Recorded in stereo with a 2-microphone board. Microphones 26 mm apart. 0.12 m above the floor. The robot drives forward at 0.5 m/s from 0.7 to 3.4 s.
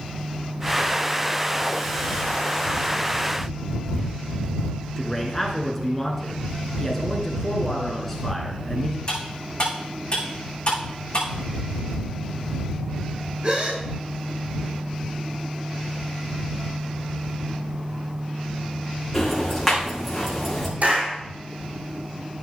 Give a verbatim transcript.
To drain afterwards we want to. He has only to pour water on his fire, and we...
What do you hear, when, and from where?
5.0 s a man speaking: 5° left (ahead or behind), 1.5 m
9.1 s cutlery clinking: 40° left (ahead or behind), 5 m
13.4 s a gasp: 35° right (ahead or behind), 4 m
19.1 s ticking: 5° left (ahead or behind), 5.5 m
20.8 s a clap: 70° right (ahead or behind), 5 m